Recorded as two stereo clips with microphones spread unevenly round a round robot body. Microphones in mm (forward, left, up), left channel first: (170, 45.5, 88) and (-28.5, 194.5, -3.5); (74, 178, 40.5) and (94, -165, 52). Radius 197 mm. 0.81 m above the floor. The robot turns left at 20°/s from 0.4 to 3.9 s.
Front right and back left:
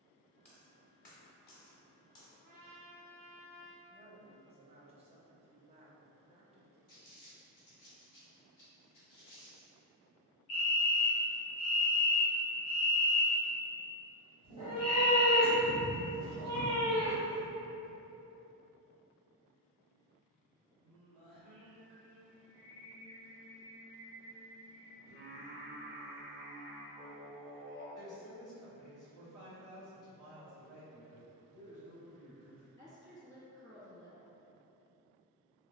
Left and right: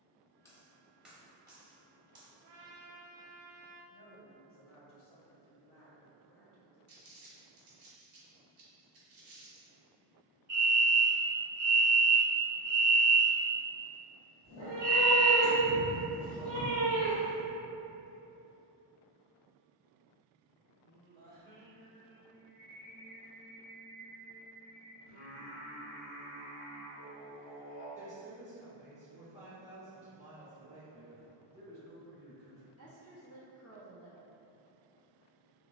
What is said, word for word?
Knowing he's about to suffer through lack of gratitude. Their service companies were five thousand miles away, Mary. There's no way you could. Esther's lip curled a little.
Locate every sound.
0.5 s a dropped coin: 10° left, 0.9 m; by 2.3 s 25° right, 0.9 m
2.4 s a trumpet: 120° right, 1.3 m; by 3.8 s 150° right, 1.3 m
3.9 s a woman speaking: 125° left, 0.7 m
6.9 s crumpling: 95° right, 1.2 m
10.5 s a fire alarm: 80° right, 1.8 m
14.4 s a cat meowing: 135° left, 1.6 m
20.8 s singing: 160° left, 1.2 m
25.1 s singing: 85° left, 0.9 m
27.9 s a woman speaking: 150° right, 1.1 m
30.9 s a man speaking: 90° right, 1.3 m
32.8 s a woman speaking: 65° left, 1.4 m